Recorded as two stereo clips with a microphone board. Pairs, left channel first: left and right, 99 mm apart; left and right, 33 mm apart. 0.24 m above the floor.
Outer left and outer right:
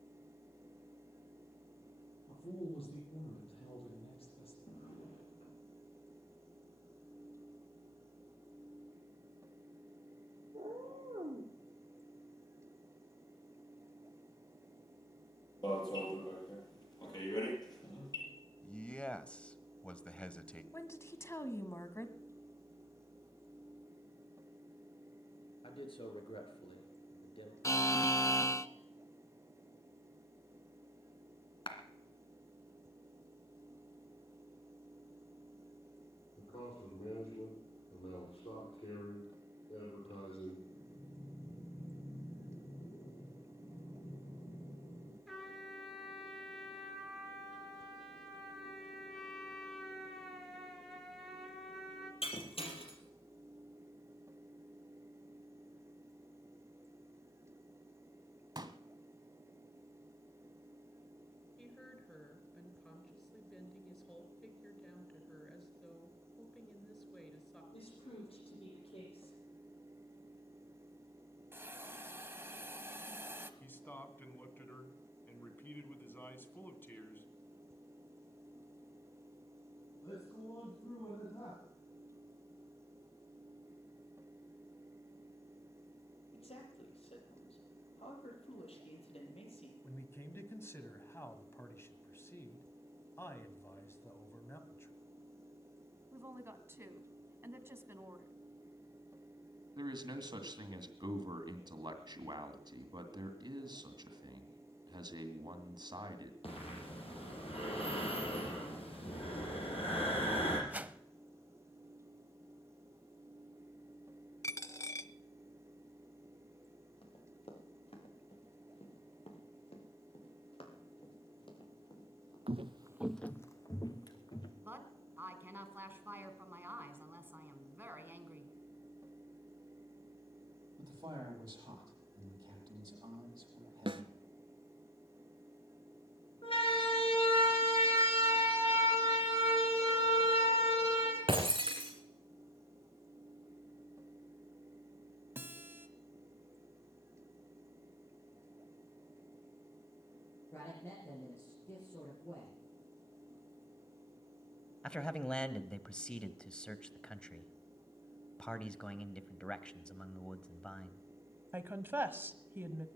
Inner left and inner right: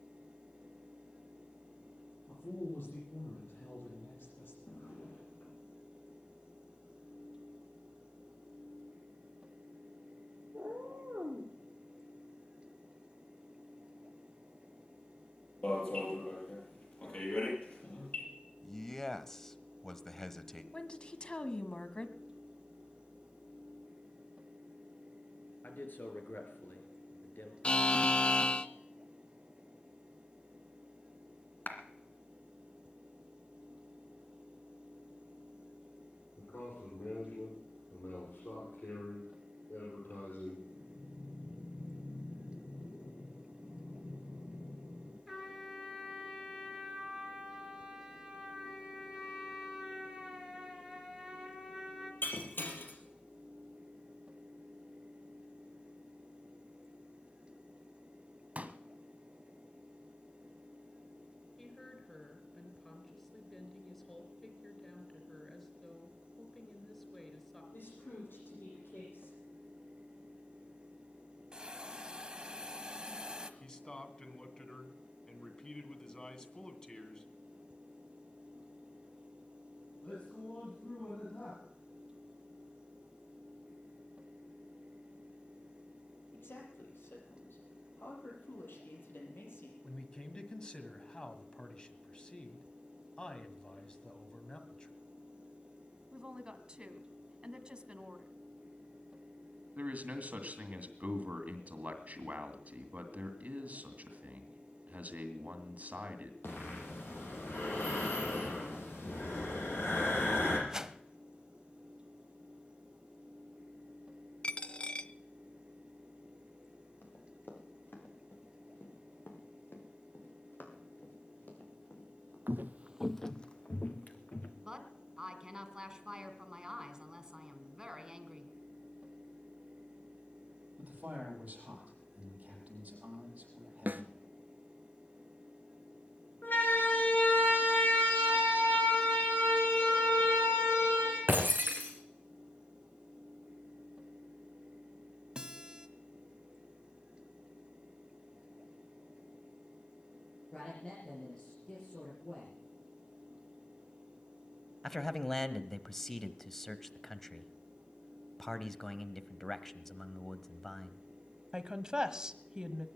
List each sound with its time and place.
2.3 s a man speaking: 75° left (ahead or behind), 8 m
4.7 s a drawer: 85° left, 7.5 m
10.5 s a cat meowing: 60° right (ahead or behind), 3.5 m
15.6 s an alarm: 45° left (ahead or behind), 7 m
18.6 s a man speaking: 10° left (ahead or behind), 0.9 m
20.7 s a woman speaking: 30° left (ahead or behind), 1.4 m
25.6 s a man speaking: 65° left (ahead or behind), 3.5 m
27.6 s a buzzer: 30° left (ahead or behind), 0.7 m
31.7 s a clap: 60° left (ahead or behind), 2 m
36.4 s a man speaking: 75° left (ahead or behind), 8.5 m
40.7 s breathing: 55° left (ahead or behind), 4 m
45.3 s a trumpet: centre (ahead or behind), 4 m
52.2 s breaking glass: 70° left (ahead or behind), 4 m
58.5 s a pop: 45° right (ahead or behind), 1.0 m
61.6 s a woman speaking: 15° left (ahead or behind), 3.5 m
67.7 s a woman speaking: 80° left, 8.5 m
71.5 s a hiss: 25° right (ahead or behind), 1.3 m
73.6 s a man speaking: 20° left (ahead or behind), 2 m
80.0 s a man speaking: 30° left (ahead or behind), 9.5 m
86.3 s a man speaking: 80° left, 5.5 m
89.8 s a man speaking: 25° left (ahead or behind), 1.7 m
96.1 s a woman speaking: 25° right (ahead or behind), 1.8 m
99.8 s a man speaking: 50° right (ahead or behind), 2 m
106.4 s breathing: 80° left, 8 m
110.7 s a whoosh: 15° right (ahead or behind), 0.6 m
114.4 s a dropped coin: 35° left (ahead or behind), 0.5 m
117.0 s running footsteps: 70° left (ahead or behind), 5.5 m; by 122.4 s 50° left (ahead or behind), 4.5 m
122.5 s footsteps: 75° right (ahead or behind), 0.8 m; by 124.5 s 50° left (ahead or behind), 2 m
124.6 s a woman speaking: 20° right (ahead or behind), 2.5 m
130.8 s a man speaking: 40° right (ahead or behind), 7 m
133.9 s a snare drum: 60° right (ahead or behind), 1.1 m
136.4 s a siren: 65° left (ahead or behind), 4 m; by 141.2 s 80° left, 8 m
141.3 s breaking glass: 60° right (ahead or behind), 5.5 m
145.3 s a guitar: 25° right (ahead or behind), 1.4 m
150.5 s a man speaking: 25° left (ahead or behind), 5 m
154.8 s a man speaking: 10° left (ahead or behind), 0.9 m
161.5 s a woman speaking: 20° right (ahead or behind), 1.2 m